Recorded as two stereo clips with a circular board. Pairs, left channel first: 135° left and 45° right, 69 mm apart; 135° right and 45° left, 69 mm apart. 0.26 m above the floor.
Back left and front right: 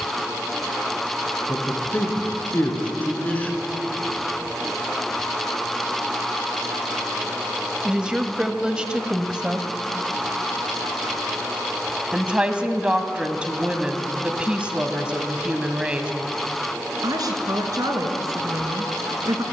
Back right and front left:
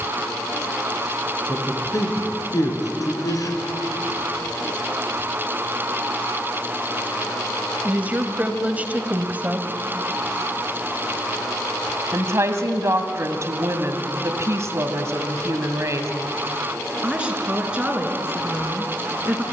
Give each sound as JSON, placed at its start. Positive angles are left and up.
{"t": 1.5, "sound": "a man speaking", "azimuth_deg": -175, "distance_m": 3.5}
{"t": 7.8, "sound": "a woman speaking", "azimuth_deg": 15, "distance_m": 1.1}
{"t": 12.1, "sound": "a woman speaking", "azimuth_deg": 25, "distance_m": 1.5}
{"t": 17.0, "sound": "a woman speaking", "azimuth_deg": -30, "distance_m": 3.0}